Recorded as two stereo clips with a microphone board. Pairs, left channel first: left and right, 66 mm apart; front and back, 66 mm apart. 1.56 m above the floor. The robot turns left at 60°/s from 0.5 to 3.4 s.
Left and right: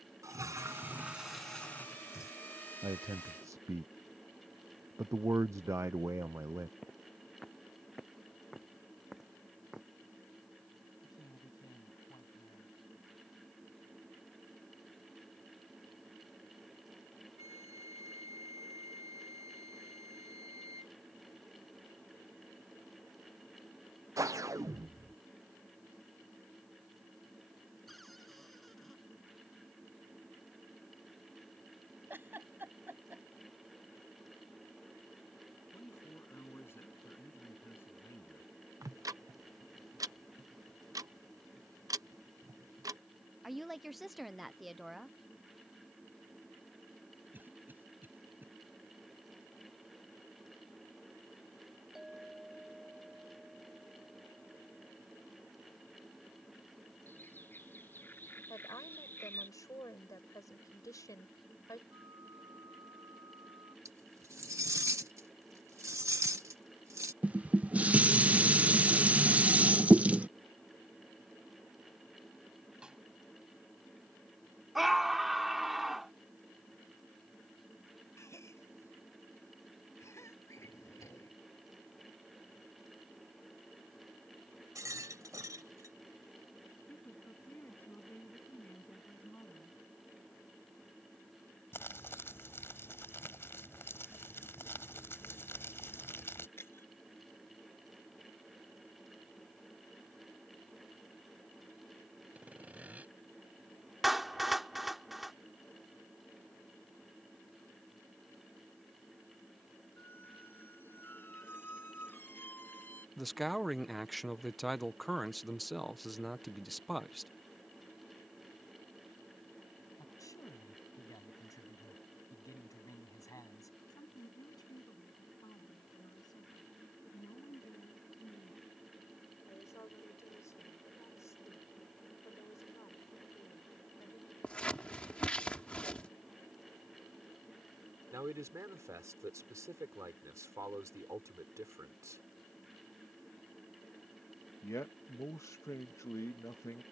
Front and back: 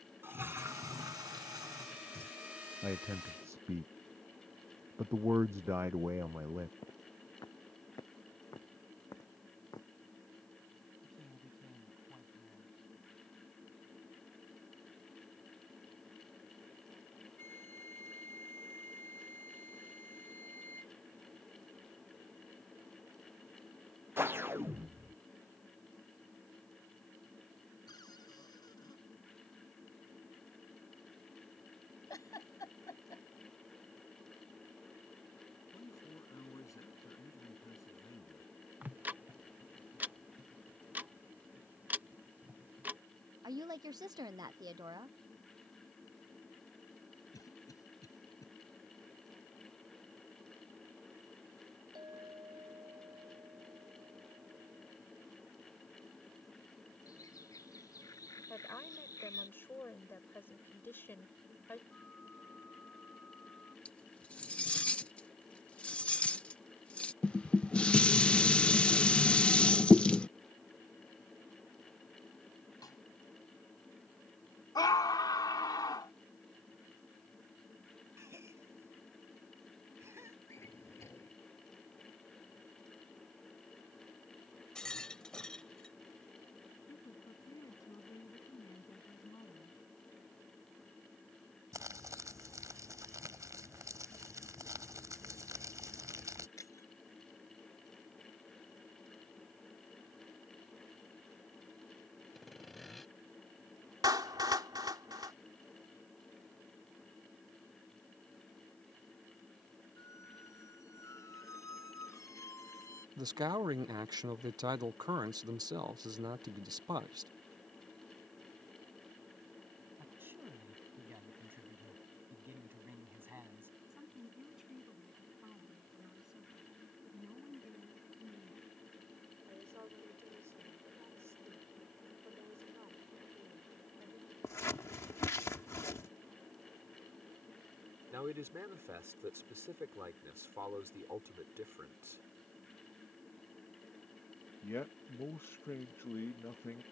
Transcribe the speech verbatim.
I attempted to speak, but the words died away on my lips. Are you like your sister in that, Theodora? Had I met them on shore in their present condition, I... The scouring action of the tidal currents themselves is not to be despised. Surely, began the contributor, beginning to wring his hands. Something irretrievably profound in our subject. No one dared to move. I was already dozing, but not asleep, when there was a knock at the door, and then... Now it is manifest that specific likeness follows the ultimate difference. Yet, most strangely, nothing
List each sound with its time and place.
0.2 s a toilet flushing: 125° right; by 2.3 s 125° left
2.8 s a man speaking: 95° right; by 6.7 s 130° right
6.8 s footsteps: 5° left; by 9.9 s 10° right
11.0 s a woman speaking: 85° left
17.4 s a flute: 60° right
24.2 s a whoosh: 125° right
27.9 s a cupboard door: straight ahead
32.1 s a giggle: 35° right
35.7 s a man speaking: 35° left
38.8 s ticking: 115° right
43.4 s a woman speaking: straight behind
47.3 s a cough: 30° right
52.0 s a clink: 175° right
57.1 s a bird: 30° left
58.5 s a woman speaking: 55° left
61.9 s a flute: 70° right
63.9 s cutlery clinking: 70° right
67.2 s dishes clattering: 50° right
72.8 s a snare drum: 15° right
74.8 s a scream: 5° right
78.2 s a gasp: 135° left
80.5 s a drawer: 45° left
84.8 s a rattle: 80° right
86.9 s a woman speaking: 30° left
91.7 s crumpling: 140° left
96.6 s breaking glass: 35° left
102.3 s sawing: 85° right
104.0 s a clap: straight behind
110.0 s a squeak: 35° left
113.2 s a man speaking: straight behind
120.0 s a man speaking: 120° left
123.9 s a woman speaking: 100° left
129.5 s a woman speaking: 130° left
134.4 s scissors: 25° left
138.1 s a man speaking: 130° right
144.6 s a man speaking: 50° left